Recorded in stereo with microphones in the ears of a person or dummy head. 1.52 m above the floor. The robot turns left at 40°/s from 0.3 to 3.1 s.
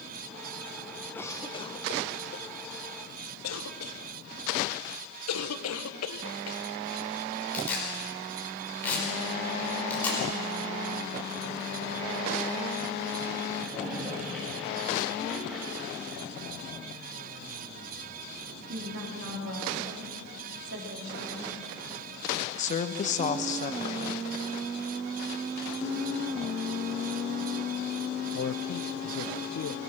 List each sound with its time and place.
1.1 s a cough: 15° left (ahead or behind), 1.4 m; by 6.6 s 85° left, 1.4 m
7.5 s tearing paper: centre (ahead or behind), 5 m
13.6 s a splash: 10° right (ahead or behind), 7.5 m
18.7 s a woman speaking: 85° right, 4 m
22.6 s a woman speaking: 45° left (ahead or behind), 1.2 m
28.3 s a man speaking: 65° left (ahead or behind), 0.6 m